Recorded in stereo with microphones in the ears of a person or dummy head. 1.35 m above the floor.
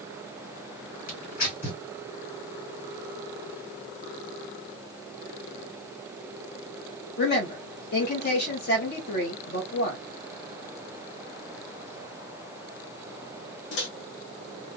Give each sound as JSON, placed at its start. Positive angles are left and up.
{"t": 1.1, "sound": "tearing paper", "side_deg": 50, "distance_m": 3.0}
{"t": 7.2, "sound": "a woman speaking", "side_deg": 55, "distance_m": 2.0}
{"t": 13.7, "sound": "a microwave", "side_deg": 75, "distance_m": 2.5}